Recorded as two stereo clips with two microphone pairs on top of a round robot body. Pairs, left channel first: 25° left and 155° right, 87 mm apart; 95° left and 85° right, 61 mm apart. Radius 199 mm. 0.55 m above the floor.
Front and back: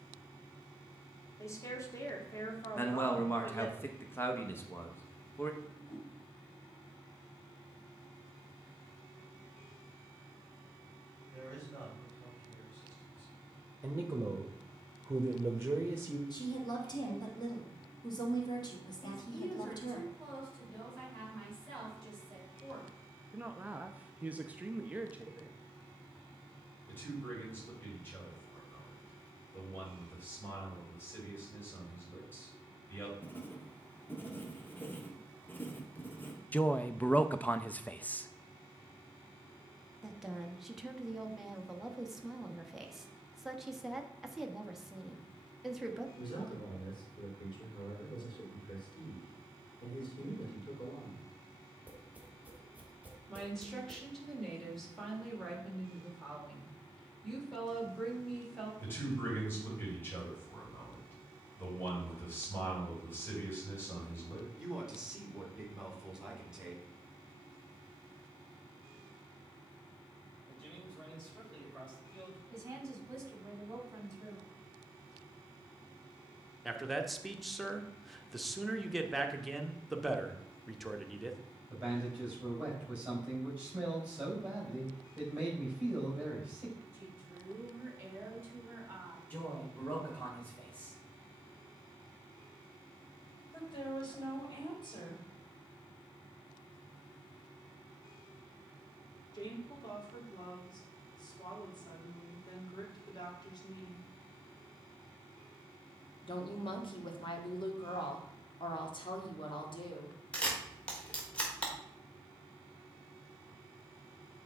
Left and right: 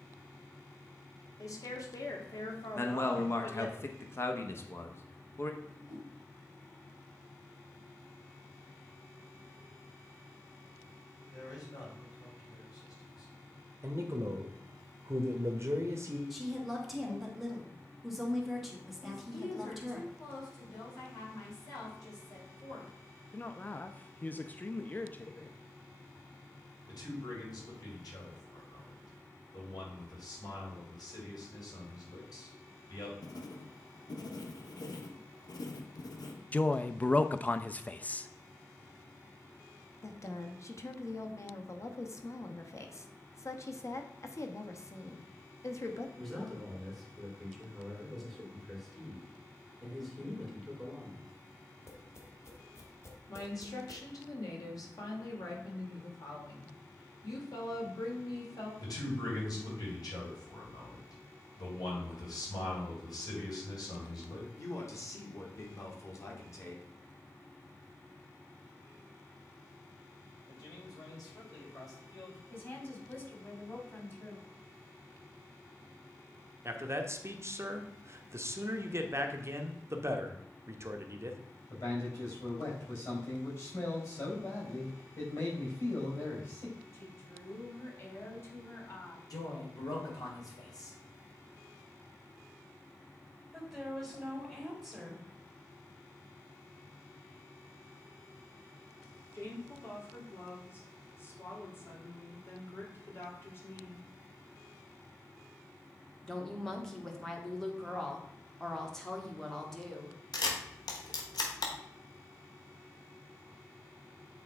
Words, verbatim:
It's fair, fair, fair for Manuel remarked how thick the cloudiness was. Or there is none. And Niccolo, who the luxurious youth... She had loved him but little, whose only virtue was that he had loved her. Too close to those I have myself just set forth. Do not laugh. He was extremely irritated. The two brigands looked at each other for a moment. The one with a smile of lasciviousness on his lips. The other... Joy broke upon his face. That done, she turned to the old man with a lovely smile on her face. Such, he said, as he had never seen. And through but was not all this for a creature, however, was a certain prestige, and his humility took along. My instruction to the natives finally ripened into the following. You fellow, bring me felt... The two brigands looked at each other for a moment. The one with a smile of lasciviousness on his lip. You ought to see what big mouthfuls I can take. Jimmy was running swiftly across the field. His hands is blistered where the rope ran through. After that speech, sir, the sooner you get back again, the better, retorted Edith. The bandages were wet with something which smelled so badly, it made me feel very sick. She drew her arrow to her eye. Joy broke upon his face. But there was no answer. Jane pulled off her gloves, swallowed suddenly, then gripped the doctor's knee. Don't you monkey with my Lulu girl, or I'll tell you what I'll do.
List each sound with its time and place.
1.4 s a woman speaking: 80° left, 1.6 m
2.8 s a man speaking: 75° left, 1.1 m
5.6 s a whoosh: 130° left, 4.5 m
11.3 s a man speaking: 100° left, 4 m
13.8 s a man speaking: 100° right, 1.0 m
16.3 s a woman speaking: 5° left, 2 m
19.0 s a woman speaking: 105° left, 4.5 m
23.3 s a woman speaking: 140° left, 0.7 m
26.9 s a man speaking: 95° left, 3 m
33.2 s writing: 95° left, 0.9 m
36.5 s a man speaking: 70° left, 0.7 m
40.0 s a woman speaking: 120° left, 1.2 m
46.2 s a man speaking: 5° left, 3 m
51.9 s tapping: 135° left, 1.4 m
53.3 s a woman speaking: 110° left, 2 m
58.8 s a man speaking: 90° left, 3.5 m
64.6 s a man speaking: 125° left, 2.5 m
70.5 s a man speaking: 105° left, 4 m
72.5 s a woman speaking: 150° left, 2.0 m
76.7 s a man speaking: 65° right, 1.2 m
81.7 s a man speaking: 130° left, 4 m
86.9 s a woman speaking: 140° left, 2.5 m
89.3 s a man speaking: 100° left, 2.5 m
93.5 s a woman speaking: 10° left, 3 m
99.3 s a woman speaking: 50° left, 2.5 m
106.2 s a woman speaking: 15° left, 1.5 m
110.3 s a camera shutter: 100° left, 1.3 m